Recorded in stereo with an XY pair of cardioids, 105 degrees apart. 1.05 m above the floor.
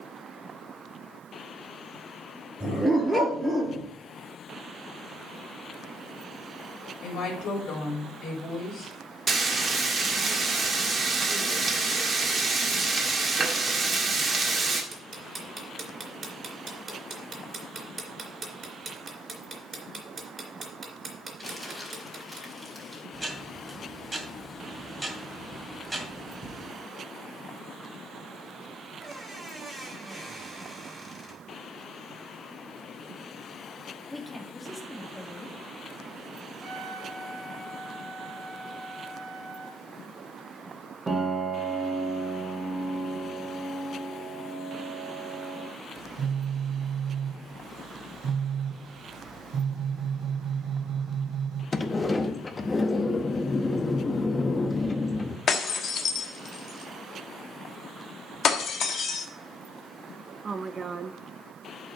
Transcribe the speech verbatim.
A microphone, a voice. We can't resist them for you. Oh my God.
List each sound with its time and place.
2.6 s a dog barking: 10° right, 5 m; by 3.9 s 10° left, 4.5 m
7.0 s a woman speaking: 60° left, 3.5 m
9.3 s frying: 40° right, 1.8 m
14.9 s ticking: 30° right, 3 m
21.4 s crumpling: 10° right, 4.5 m
23.1 s ticking: 15° right, 2 m
29.0 s a squeak: 20° right, 3.5 m
34.1 s a woman speaking: 15° left, 2 m
36.6 s a trumpet: 45° right, 2 m
41.1 s a piano: 20° right, 2.5 m
46.0 s a phone buzzing: 55° right, 2.5 m
51.7 s a sliding door: 25° left, 0.8 m
55.5 s breaking glass: 50° left, 1.2 m
60.4 s a woman speaking: 40° right, 0.8 m